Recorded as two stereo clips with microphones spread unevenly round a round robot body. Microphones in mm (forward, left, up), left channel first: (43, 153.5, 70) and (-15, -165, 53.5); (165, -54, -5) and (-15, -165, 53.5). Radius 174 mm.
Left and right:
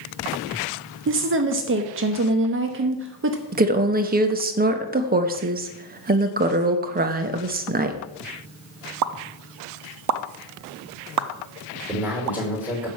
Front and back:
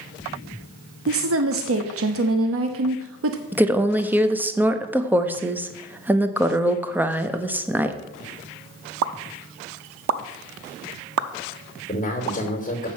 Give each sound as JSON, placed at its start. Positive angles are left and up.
{"t": 1.1, "sound": "a woman speaking", "azimuth_deg": -140, "distance_m": 0.9}
{"t": 3.5, "sound": "a woman speaking", "azimuth_deg": -55, "distance_m": 1.1}
{"t": 9.0, "sound": "a pop", "azimuth_deg": -145, "distance_m": 0.6}
{"t": 11.9, "sound": "a man speaking", "azimuth_deg": -15, "distance_m": 3.0}